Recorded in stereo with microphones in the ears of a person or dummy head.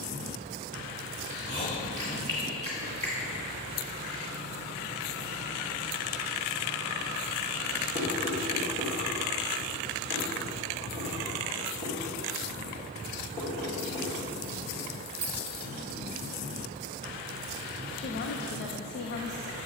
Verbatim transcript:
She wanted to go and see how Missus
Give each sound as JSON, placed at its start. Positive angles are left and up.
{"t": 1.3, "sound": "chewing", "side_deg": 20, "distance_m": 1.3}
{"t": 8.0, "sound": "knocking", "side_deg": 40, "distance_m": 2.5}
{"t": 14.8, "sound": "keys jangling", "side_deg": -40, "distance_m": 1.0}
{"t": 17.9, "sound": "a woman speaking", "side_deg": 50, "distance_m": 0.5}